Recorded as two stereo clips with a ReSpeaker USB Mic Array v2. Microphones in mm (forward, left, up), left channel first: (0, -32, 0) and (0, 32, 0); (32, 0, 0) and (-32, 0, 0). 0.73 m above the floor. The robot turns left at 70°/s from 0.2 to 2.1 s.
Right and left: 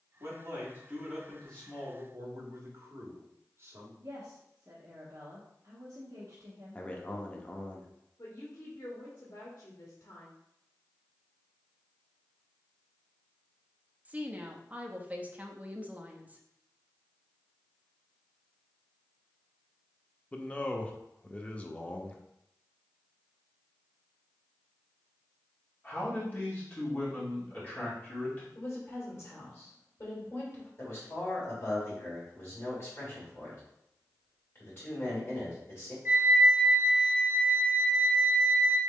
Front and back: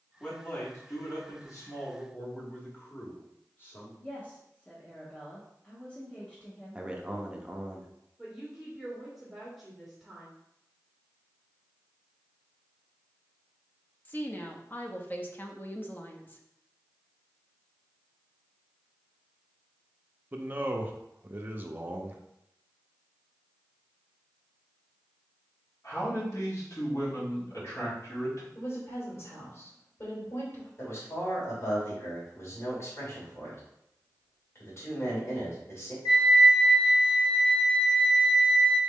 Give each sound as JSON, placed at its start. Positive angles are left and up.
{"t": 0.2, "sound": "a man speaking", "azimuth_deg": 70, "distance_m": 1.8}
{"t": 2.1, "sound": "a man speaking", "azimuth_deg": 55, "distance_m": 1.7}
{"t": 4.0, "sound": "a woman speaking", "azimuth_deg": 65, "distance_m": 1.1}
{"t": 6.8, "sound": "a man speaking", "azimuth_deg": -125, "distance_m": 0.7}
{"t": 8.2, "sound": "a woman speaking", "azimuth_deg": -85, "distance_m": 1.5}
{"t": 14.1, "sound": "a woman speaking", "azimuth_deg": 35, "distance_m": 0.7}
{"t": 20.3, "sound": "a man speaking", "azimuth_deg": -140, "distance_m": 0.6}
{"t": 25.8, "sound": "a man speaking", "azimuth_deg": -35, "distance_m": 2.5}
{"t": 28.6, "sound": "a woman speaking", "azimuth_deg": -45, "distance_m": 3.0}
{"t": 30.8, "sound": "a man speaking", "azimuth_deg": -45, "distance_m": 2.5}
{"t": 36.0, "sound": "a flute", "azimuth_deg": 25, "distance_m": 1.3}